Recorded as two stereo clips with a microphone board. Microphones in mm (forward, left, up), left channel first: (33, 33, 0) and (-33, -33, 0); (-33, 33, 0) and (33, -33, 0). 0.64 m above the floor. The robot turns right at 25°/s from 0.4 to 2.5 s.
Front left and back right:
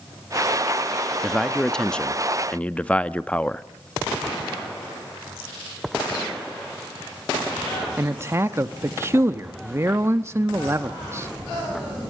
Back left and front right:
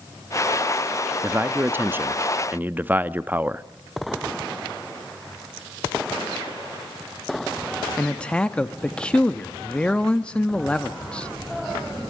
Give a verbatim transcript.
Divide your attention, and you divide your power. An attack of peculiar virulence and malevolence.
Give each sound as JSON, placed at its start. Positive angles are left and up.
{"t": 1.2, "sound": "a man speaking", "azimuth_deg": -40, "distance_m": 0.6}
{"t": 8.0, "sound": "a man speaking", "azimuth_deg": -155, "distance_m": 0.7}